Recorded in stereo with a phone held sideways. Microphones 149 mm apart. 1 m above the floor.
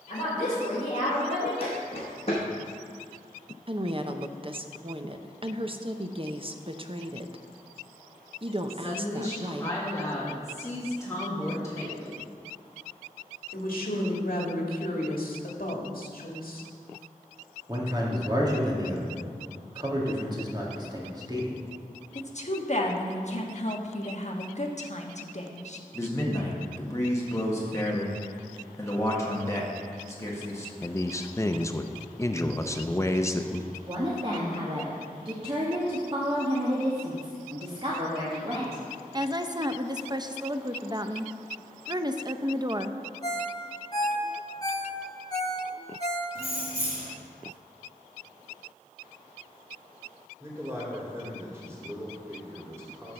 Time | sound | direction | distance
0.1 | a woman speaking | 45° left (ahead or behind) | 3 m
1.6 | footsteps | 40° left (ahead or behind) | 3 m
3.7 | a woman speaking | 35° right (ahead or behind) | 0.6 m
8.7 | a woman speaking | 20° left (ahead or behind) | 2.0 m
13.5 | a woman speaking | 75° left (ahead or behind) | 2 m
17.7 | a man speaking | 30° right (ahead or behind) | 2 m
22.1 | a woman speaking | 50° left (ahead or behind) | 1.3 m
25.9 | a man speaking | 20° left (ahead or behind) | 1.6 m
30.8 | a man speaking | 20° left (ahead or behind) | 0.5 m
33.9 | a woman speaking | 40° right (ahead or behind) | 1.4 m
39.1 | a woman speaking | 25° right (ahead or behind) | 0.6 m
43.2 | a ringtone | 25° left (ahead or behind) | 2 m
46.4 | keys jangling | 70° right (ahead or behind) | 2 m
50.4 | a man speaking | 15° right (ahead or behind) | 3 m